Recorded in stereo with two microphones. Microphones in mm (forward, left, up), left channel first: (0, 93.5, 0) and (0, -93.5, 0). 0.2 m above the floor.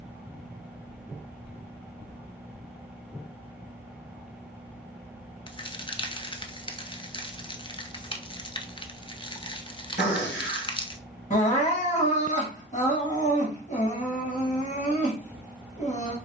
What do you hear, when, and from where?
5.5 s a crack: 25° left (ahead or behind), 0.6 m
10.0 s a gunshot: 65° left (ahead or behind), 1.9 m
11.3 s crying: 40° left (ahead or behind), 1.4 m